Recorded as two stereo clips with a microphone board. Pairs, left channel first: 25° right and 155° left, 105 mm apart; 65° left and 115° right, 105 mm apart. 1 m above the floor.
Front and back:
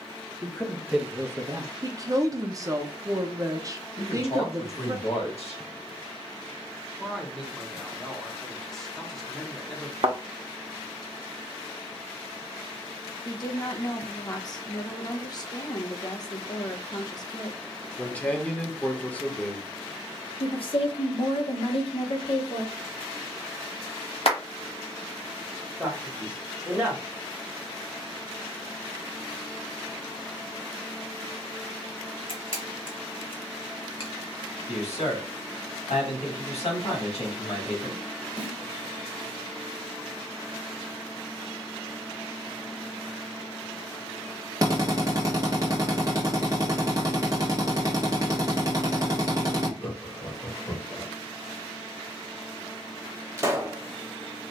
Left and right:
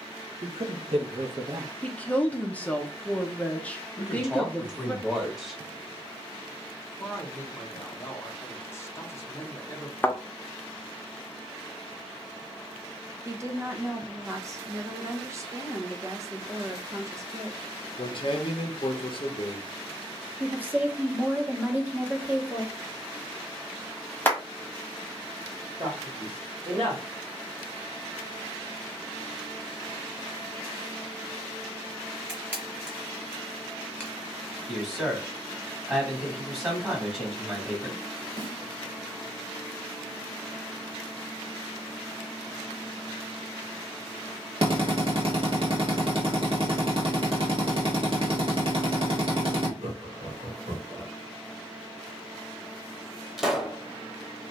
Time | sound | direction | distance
0.4 | a man speaking | 105° right | 1.1 m
1.8 | a woman speaking | 135° left | 0.6 m
4.0 | a man speaking | 25° right | 1.2 m
7.0 | a man speaking | 60° left | 0.8 m
10.0 | a thud | 140° left | 0.6 m
13.2 | a woman speaking | 60° right | 0.7 m
18.0 | a man speaking | 50° left | 0.8 m
20.4 | a woman speaking | 40° right | 0.9 m
24.2 | a clap | straight ahead | 1.1 m
25.8 | a man speaking | 130° right | 1.4 m
32.3 | a camera shutter | 40° right | 1.7 m
34.7 | a man speaking | 30° right | 1.4 m
38.4 | a snare drum | 130° right | 1.0 m
44.6 | a drill | 145° right | 1.1 m
49.8 | laughter | 110° right | 1.3 m
53.4 | a pop | 170° left | 0.8 m